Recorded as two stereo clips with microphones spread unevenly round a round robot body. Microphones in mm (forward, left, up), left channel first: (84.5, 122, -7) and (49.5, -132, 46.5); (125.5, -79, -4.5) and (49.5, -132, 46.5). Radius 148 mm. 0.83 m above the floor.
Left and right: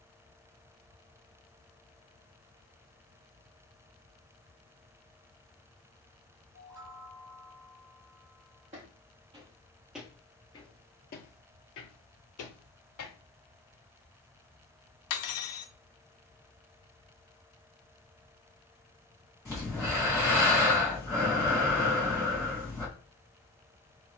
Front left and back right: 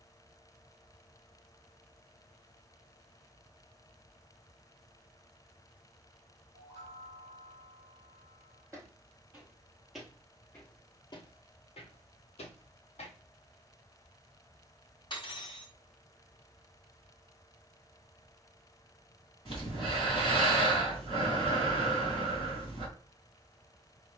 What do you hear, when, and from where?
6.5 s a chime: 175° right, 2.5 m
8.7 s footsteps: 150° right, 1.4 m; by 13.2 s 60° left, 1.5 m
15.1 s cutlery clinking: 105° left, 0.8 m
19.4 s breathing: 165° left, 2 m